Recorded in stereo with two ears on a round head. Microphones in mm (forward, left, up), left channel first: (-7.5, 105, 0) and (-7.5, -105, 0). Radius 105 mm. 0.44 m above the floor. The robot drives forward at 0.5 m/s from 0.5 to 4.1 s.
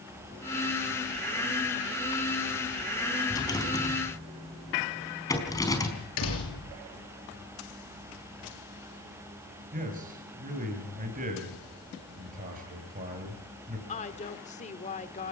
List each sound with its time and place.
3.3 s a rattle: 15° left (ahead or behind), 4 m
6.2 s a door slam: 65° left (ahead or behind), 5 m
9.7 s a man speaking: 35° right (ahead or behind), 8.5 m
13.9 s a woman speaking: 30° left (ahead or behind), 1.3 m